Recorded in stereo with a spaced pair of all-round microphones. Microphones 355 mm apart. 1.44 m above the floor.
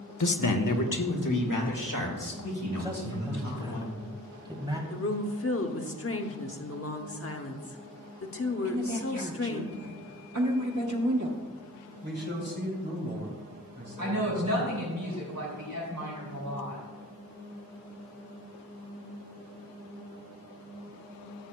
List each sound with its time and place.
0.2 s a man speaking: 60° left (ahead or behind), 0.6 m; by 3.8 s 65° left (ahead or behind), 3.5 m
2.8 s a man speaking: 10° right (ahead or behind), 1.8 m
4.9 s a woman speaking: 40° left (ahead or behind), 0.7 m
8.7 s a woman speaking: 55° right (ahead or behind), 0.9 m
12.0 s a man speaking: 30° right (ahead or behind), 1.9 m
14.0 s a woman speaking: 70° right (ahead or behind), 3 m